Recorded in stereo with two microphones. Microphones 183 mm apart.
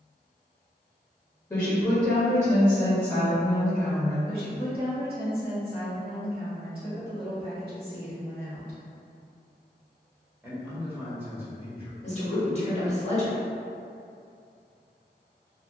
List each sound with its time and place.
1.5 s a woman speaking: 15° left (ahead or behind), 1.2 m
4.3 s a woman speaking: 30° right (ahead or behind), 1.5 m
10.4 s a man speaking: 10° right (ahead or behind), 1.3 m
12.0 s a woman speaking: 35° left (ahead or behind), 1.3 m